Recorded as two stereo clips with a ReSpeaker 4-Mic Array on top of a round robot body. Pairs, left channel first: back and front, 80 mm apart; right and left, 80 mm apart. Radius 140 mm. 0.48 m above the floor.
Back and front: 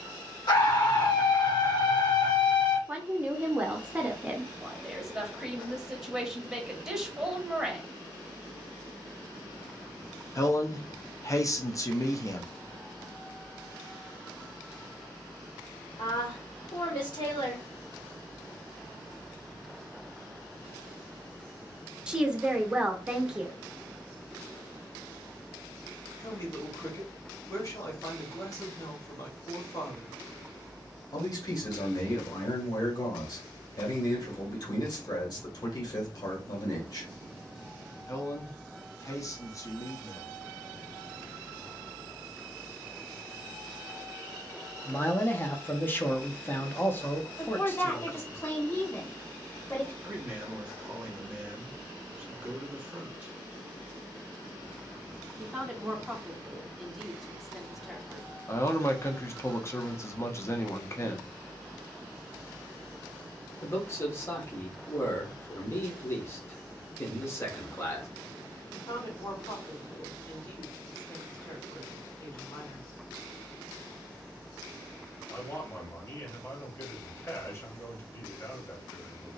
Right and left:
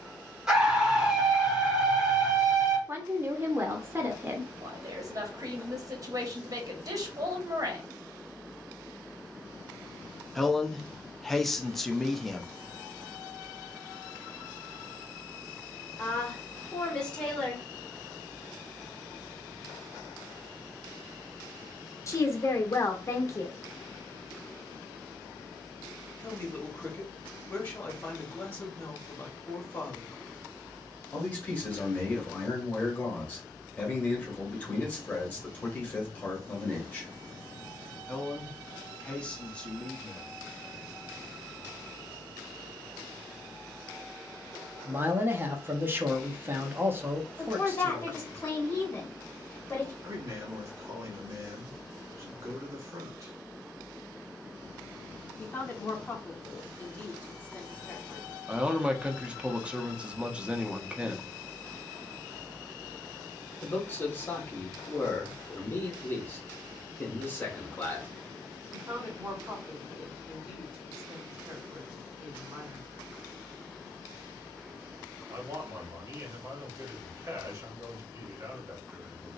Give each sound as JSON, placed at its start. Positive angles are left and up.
{"t": 0.5, "sound": "a scream", "azimuth_deg": 170, "distance_m": 1.8}
{"t": 2.9, "sound": "a woman speaking", "azimuth_deg": 60, "distance_m": 0.8}
{"t": 4.6, "sound": "a woman speaking", "azimuth_deg": 80, "distance_m": 1.5}
{"t": 10.3, "sound": "a man speaking", "azimuth_deg": -175, "distance_m": 0.8}
{"t": 16.0, "sound": "a woman speaking", "azimuth_deg": -165, "distance_m": 1.8}
{"t": 22.1, "sound": "a woman speaking", "azimuth_deg": -75, "distance_m": 1.1}
{"t": 26.2, "sound": "a man speaking", "azimuth_deg": -150, "distance_m": 1.8}
{"t": 31.1, "sound": "a man speaking", "azimuth_deg": -155, "distance_m": 2.0}
{"t": 38.1, "sound": "a man speaking", "azimuth_deg": -160, "distance_m": 1.2}
{"t": 44.9, "sound": "a man speaking", "azimuth_deg": 135, "distance_m": 0.9}
{"t": 47.4, "sound": "a woman speaking", "azimuth_deg": -140, "distance_m": 1.7}
{"t": 50.0, "sound": "a man speaking", "azimuth_deg": 55, "distance_m": 1.4}
{"t": 55.4, "sound": "a woman speaking", "azimuth_deg": -90, "distance_m": 1.3}
{"t": 58.5, "sound": "a man speaking", "azimuth_deg": 160, "distance_m": 0.9}
{"t": 63.6, "sound": "a man speaking", "azimuth_deg": -140, "distance_m": 1.4}
{"t": 68.7, "sound": "a woman speaking", "azimuth_deg": 165, "distance_m": 2.0}
{"t": 75.3, "sound": "a man speaking", "azimuth_deg": 135, "distance_m": 1.7}